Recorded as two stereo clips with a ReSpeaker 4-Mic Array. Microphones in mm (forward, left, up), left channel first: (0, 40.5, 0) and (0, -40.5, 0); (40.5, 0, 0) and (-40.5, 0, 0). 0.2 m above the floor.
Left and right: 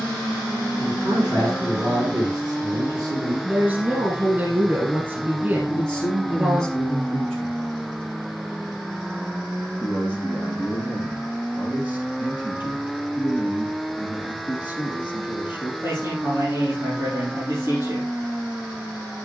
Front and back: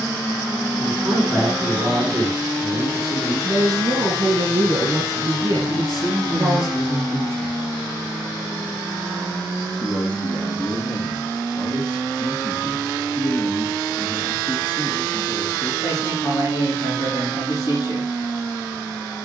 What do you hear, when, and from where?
0.8 s a man speaking: 105° right, 3 m
3.4 s a woman speaking: 150° right, 2 m
5.7 s a man speaking: 5° right, 2.5 m
9.8 s a man speaking: 20° right, 3 m
15.8 s a man speaking: 40° right, 6 m